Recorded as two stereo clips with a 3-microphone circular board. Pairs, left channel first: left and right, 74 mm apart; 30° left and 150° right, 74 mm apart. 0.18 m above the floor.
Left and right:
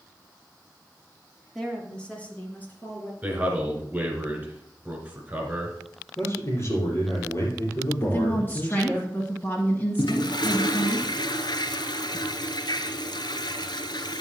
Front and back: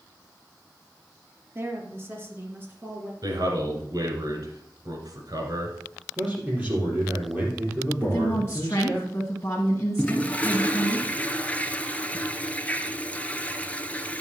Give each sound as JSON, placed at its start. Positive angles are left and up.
{"t": 1.6, "sound": "a woman speaking", "azimuth_deg": 175, "distance_m": 1.6}
{"t": 3.2, "sound": "a man speaking", "azimuth_deg": -155, "distance_m": 2.0}
{"t": 6.2, "sound": "a man speaking", "azimuth_deg": 140, "distance_m": 4.0}
{"t": 8.0, "sound": "a woman speaking", "azimuth_deg": 55, "distance_m": 1.2}
{"t": 10.0, "sound": "a toilet flushing", "azimuth_deg": 100, "distance_m": 0.6}